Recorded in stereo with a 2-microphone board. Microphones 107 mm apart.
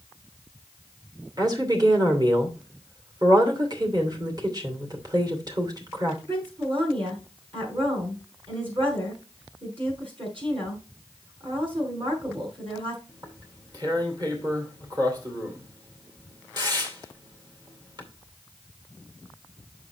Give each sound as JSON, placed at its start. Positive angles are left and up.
{"t": 1.4, "sound": "a woman speaking", "side_deg": -40, "distance_m": 2.5}
{"t": 6.3, "sound": "a woman speaking", "side_deg": -50, "distance_m": 5.5}
{"t": 13.1, "sound": "tearing paper", "side_deg": -40, "distance_m": 2.5}